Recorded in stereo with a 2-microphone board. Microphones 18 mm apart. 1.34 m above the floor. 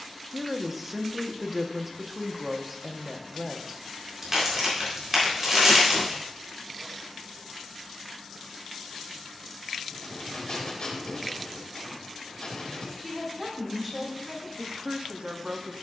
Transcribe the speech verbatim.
Here it is simply the difference between gross and net rent. She has nothing to show because the purses are broken.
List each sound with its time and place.
0.3 s a woman speaking: centre (ahead or behind), 1.0 m
4.2 s a crack: 10° right (ahead or behind), 4 m
9.9 s breathing: 55° left (ahead or behind), 3.5 m
13.0 s a woman speaking: centre (ahead or behind), 2.5 m
14.6 s a woman speaking: 55° right (ahead or behind), 0.9 m